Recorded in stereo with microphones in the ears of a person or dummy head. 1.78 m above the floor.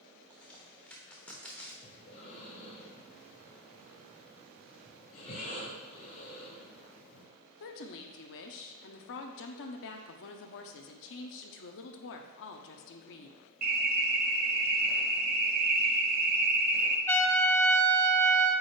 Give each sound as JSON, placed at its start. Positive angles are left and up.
{"t": 0.3, "sound": "a crack", "side_deg": 10, "distance_m": 1.0}
{"t": 1.8, "sound": "breathing", "side_deg": 40, "distance_m": 2.5}
{"t": 7.6, "sound": "a woman speaking", "side_deg": 65, "distance_m": 0.7}
{"t": 13.6, "sound": "an alarm", "side_deg": -50, "distance_m": 0.7}
{"t": 17.1, "sound": "a trumpet", "side_deg": 10, "distance_m": 0.7}